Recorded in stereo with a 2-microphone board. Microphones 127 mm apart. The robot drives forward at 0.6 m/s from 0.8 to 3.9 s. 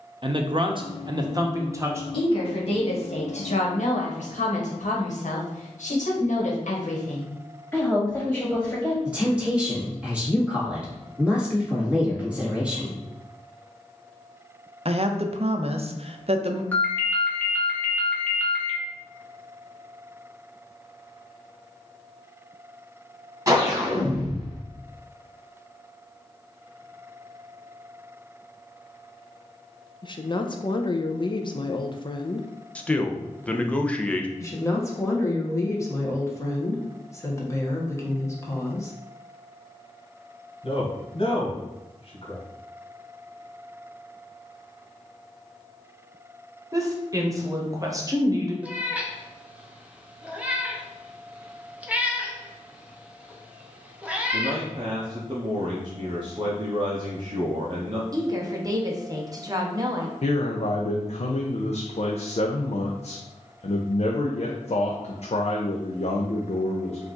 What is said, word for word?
and the grunt and the thumping touched him. Eager for David's sake to draw no adverse comment upon herself, she took note of everything. I hope that we shall both forget the temptation, as you call it, must be for a later consideration. I have the promise that the... You should not squander your leaves, my old friend. Still, the negotiate... You should not squander your leaves, my old friend, said the bear, licking his paws. No, no, she cried. This insolent question needed... The night passed at the moorings near a slightly rising shore, and not eager for David's sake to draw no ad. Here have I been coming to this place seven months, and have never yet thought to try whether yonder door was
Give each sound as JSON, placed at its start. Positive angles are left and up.
{"t": 0.2, "sound": "a man speaking", "side_deg": -40, "distance_m": 0.6}
{"t": 2.1, "sound": "a woman speaking", "side_deg": 40, "distance_m": 2.0}
{"t": 7.7, "sound": "a woman speaking", "side_deg": 10, "distance_m": 2.0}
{"t": 9.1, "sound": "a woman speaking", "side_deg": -10, "distance_m": 2.0}
{"t": 14.8, "sound": "a woman speaking", "side_deg": -50, "distance_m": 0.6}
{"t": 16.7, "sound": "a ringtone", "side_deg": 10, "distance_m": 1.3}
{"t": 23.5, "sound": "a whoosh", "side_deg": -25, "distance_m": 1.3}
{"t": 30.0, "sound": "a woman speaking", "side_deg": 40, "distance_m": 0.5}
{"t": 32.8, "sound": "a man speaking", "side_deg": 10, "distance_m": 0.6}
{"t": 34.4, "sound": "a woman speaking", "side_deg": 25, "distance_m": 1.1}
{"t": 40.6, "sound": "a man speaking", "side_deg": 45, "distance_m": 1.4}
{"t": 46.7, "sound": "a woman speaking", "side_deg": -25, "distance_m": 1.0}
{"t": 48.6, "sound": "a cat meowing", "side_deg": -10, "distance_m": 0.7}
{"t": 54.3, "sound": "a man speaking", "side_deg": -40, "distance_m": 0.7}
{"t": 58.1, "sound": "a woman speaking", "side_deg": -30, "distance_m": 0.8}
{"t": 60.2, "sound": "a man speaking", "side_deg": 55, "distance_m": 0.5}